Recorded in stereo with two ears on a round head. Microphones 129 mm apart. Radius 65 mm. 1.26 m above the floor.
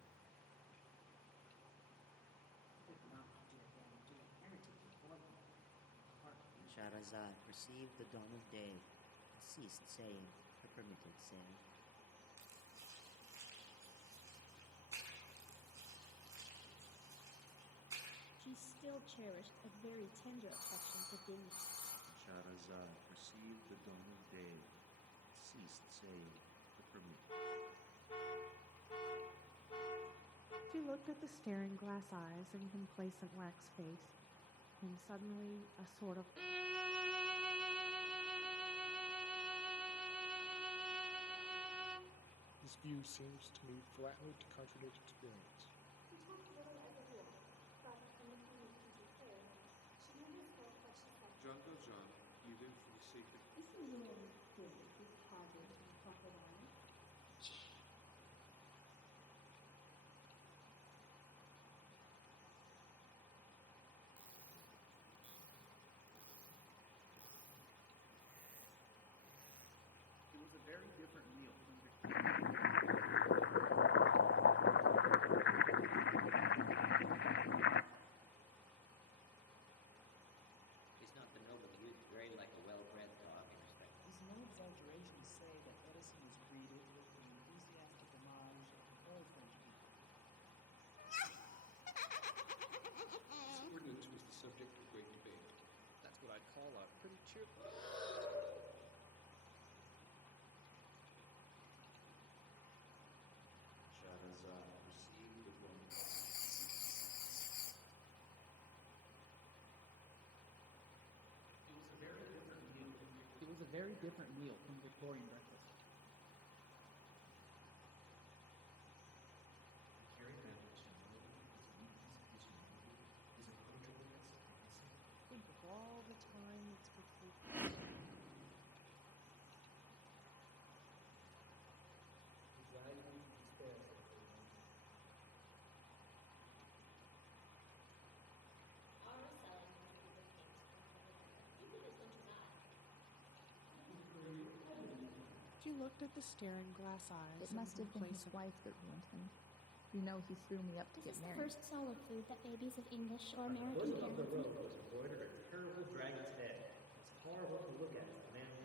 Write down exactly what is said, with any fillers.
Shahrazad perceived the dawn of day and ceased saying the permitted say. She still cherished a very tender affection for Din. Shahrazad perceived the dawn of day and ceased saying the permitted. She looked at the staring glass eyes and complacent wax face, and suddenly a sort of This view seems to me flatly to contradict experience. He talked little as a rule, but from the point of view she never felt what she felt. John Valjean, even for the sake of This is really good, this harder and crocodile. It was a very different meal from the Is not the noble youth very like a well-bred dog in respect? It is no exaggeration to say that Edison was greeted with the enthusiastic homage of all French people. This ordinance was the subject of great debate. That's what I'd call a pretty cheerful. Shahrazad received the woman. It was a very different meal. It was a very different meal from Victorian breakfast. Harry Benedict is approachable. Think of all the time it's before. Anxiety, despair. She looked at the staring glass eyes. It must have been his wife that ruined him. You know, he threw me up to this get married. This is the first solid food that babies of English or American ear. The road was embroidered a terrible dragon's head. It's horrible to look at.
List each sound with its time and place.
2.8 s a man speaking: 30° left (ahead or behind), 4.5 m
6.6 s a man speaking: 60° left (ahead or behind), 0.9 m
12.4 s keys jangling: 20° right (ahead or behind), 7 m
18.4 s a woman speaking: 40° left (ahead or behind), 0.8 m
20.5 s a doorbell: 35° left (ahead or behind), 9 m
22.1 s a man speaking: 75° right (ahead or behind), 1.1 m
27.3 s an alarm: 35° left (ahead or behind), 4 m
30.7 s a woman speaking: 5° right (ahead or behind), 0.6 m
36.4 s a violin: 5° right (ahead or behind), 0.6 m
42.6 s a man speaking: 45° left (ahead or behind), 0.6 m
46.1 s a woman speaking: 25° right (ahead or behind), 4 m
51.4 s a man speaking: 85° left, 2.5 m
53.6 s a woman speaking: 40° left (ahead or behind), 2.5 m
57.4 s whispering: 35° left (ahead or behind), 5.5 m
64.2 s cutlery clinking: 10° right (ahead or behind), 3.5 m
70.3 s a man speaking: 15° left (ahead or behind), 3 m
72.0 s boiling: 75° left (ahead or behind), 0.5 m
81.0 s a man speaking: 80° left, 3 m
84.0 s a woman speaking: 55° left (ahead or behind), 2.5 m
91.0 s laughter: 55° left (ahead or behind), 1.2 m
93.5 s a man speaking: 85° left, 3 m
96.0 s a man speaking: 60° right (ahead or behind), 0.7 m
97.6 s breathing: 30° left (ahead or behind), 8 m
103.8 s a man speaking: 55° left (ahead or behind), 5.5 m
105.9 s writing: 60° left (ahead or behind), 1.8 m
111.7 s a man speaking: 65° left (ahead or behind), 6.5 m
113.4 s a man speaking: 40° right (ahead or behind), 1.0 m
120.0 s a man speaking: 75° right (ahead or behind), 8.5 m
125.3 s a woman speaking: 30° right (ahead or behind), 1.3 m
127.4 s a whoosh: 10° right (ahead or behind), 2 m
132.6 s a man speaking: 55° right (ahead or behind), 4.5 m
139.0 s a woman speaking: 40° left (ahead or behind), 5 m
143.7 s a woman speaking: 35° left (ahead or behind), 9 m
145.6 s a woman speaking: 35° left (ahead or behind), 0.6 m
147.4 s a woman speaking: 25° left (ahead or behind), 0.5 m
151.0 s a woman speaking: 30° left (ahead or behind), 1.5 m
153.5 s a man speaking: 80° right, 4.5 m